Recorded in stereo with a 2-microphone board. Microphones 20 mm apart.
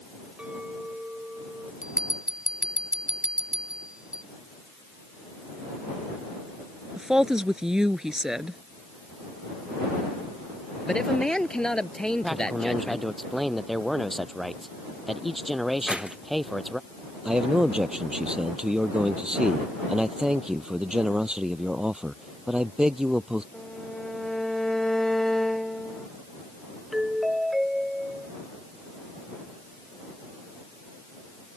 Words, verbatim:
The fault is with you, he said. But if a man cannot obtain to that judgment... Practical Man tried to explain that there were no such rights, that each generation had to pay for its rights. I have no objection, she said, to your going to sea, and I thank you for the generosity of your offer, but I beg you will post...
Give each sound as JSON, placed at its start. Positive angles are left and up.
{"t": 0.4, "sound": "a clink", "side_deg": -70}
{"t": 1.8, "sound": "a bell", "side_deg": -45}
{"t": 7.0, "sound": "a woman speaking", "side_deg": -30}
{"t": 10.9, "sound": "a man speaking", "side_deg": 40}
{"t": 12.2, "sound": "a man speaking", "side_deg": 15}
{"t": 15.8, "sound": "keys jangling", "side_deg": -55}
{"t": 17.2, "sound": "a man speaking", "side_deg": -50}
{"t": 23.5, "sound": "a violin", "side_deg": 35}
{"t": 26.9, "sound": "a doorbell", "side_deg": -15}